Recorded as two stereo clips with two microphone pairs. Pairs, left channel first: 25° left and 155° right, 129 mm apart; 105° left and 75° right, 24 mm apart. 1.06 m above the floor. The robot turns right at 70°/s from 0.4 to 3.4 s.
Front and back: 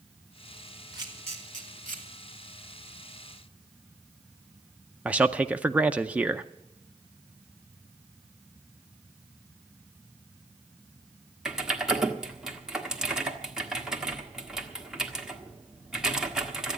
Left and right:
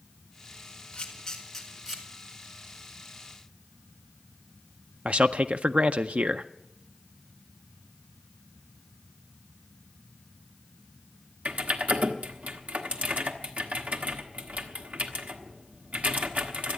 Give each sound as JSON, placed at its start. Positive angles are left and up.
{"t": 0.9, "sound": "a camera shutter", "azimuth_deg": 140, "distance_m": 2.5}
{"t": 5.0, "sound": "a man speaking", "azimuth_deg": -75, "distance_m": 0.5}
{"t": 11.4, "sound": "typing on a keyboard", "azimuth_deg": -70, "distance_m": 1.4}